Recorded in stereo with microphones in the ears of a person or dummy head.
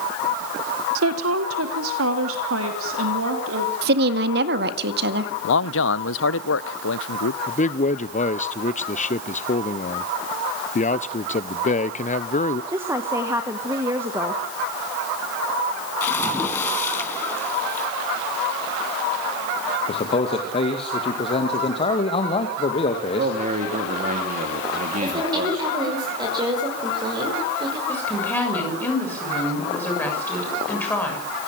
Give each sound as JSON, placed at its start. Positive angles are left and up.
{"t": 0.9, "sound": "a woman speaking", "side_deg": -85, "distance_m": 1.1}
{"t": 3.8, "sound": "a woman speaking", "side_deg": -60, "distance_m": 1.7}
{"t": 5.4, "sound": "a man speaking", "side_deg": 80, "distance_m": 0.6}
{"t": 7.5, "sound": "a man speaking", "side_deg": 40, "distance_m": 0.7}
{"t": 12.7, "sound": "a woman speaking", "side_deg": -10, "distance_m": 1.4}
{"t": 16.0, "sound": "a splash", "side_deg": 15, "distance_m": 3.5}
{"t": 19.9, "sound": "a man speaking", "side_deg": 35, "distance_m": 2.0}
{"t": 23.2, "sound": "a man speaking", "side_deg": -40, "distance_m": 2.5}
{"t": 25.0, "sound": "a woman speaking", "side_deg": -25, "distance_m": 5.0}
{"t": 27.9, "sound": "a woman speaking", "side_deg": 15, "distance_m": 7.0}